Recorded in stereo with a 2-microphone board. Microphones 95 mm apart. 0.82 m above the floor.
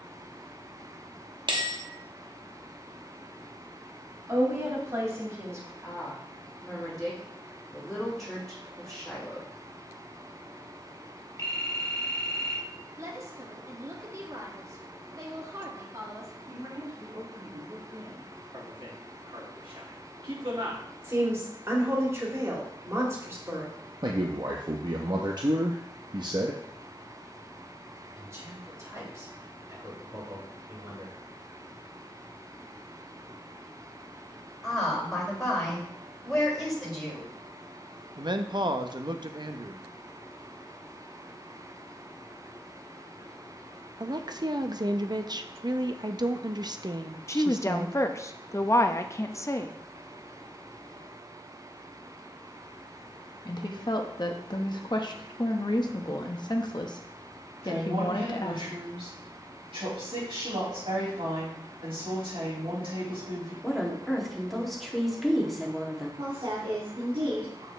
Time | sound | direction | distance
1.5 | a bell | 55° right (ahead or behind) | 1.0 m
4.3 | a woman speaking | 30° right (ahead or behind) | 2.5 m
5.8 | a woman speaking | centre (ahead or behind) | 4 m
11.4 | a phone ringing | 40° left (ahead or behind) | 2 m
13.0 | a woman speaking | 35° right (ahead or behind) | 1.6 m
16.5 | a woman speaking | 40° right (ahead or behind) | 2.5 m
18.5 | a man speaking | 65° right (ahead or behind) | 2.5 m
21.0 | a woman speaking | 30° right (ahead or behind) | 2.5 m
24.0 | a man speaking | 50° right (ahead or behind) | 0.7 m
28.1 | a man speaking | 35° right (ahead or behind) | 4.5 m
34.6 | a woman speaking | centre (ahead or behind) | 4 m
38.2 | a man speaking | 55° right (ahead or behind) | 0.6 m
44.0 | a woman speaking | 50° right (ahead or behind) | 0.5 m
47.3 | a woman speaking | 30° left (ahead or behind) | 0.5 m
53.5 | a woman speaking | 50° left (ahead or behind) | 0.9 m
57.6 | a woman speaking | 70° right (ahead or behind) | 4.5 m
63.6 | a woman speaking | centre (ahead or behind) | 2.0 m
66.2 | a woman speaking | 70° right (ahead or behind) | 2 m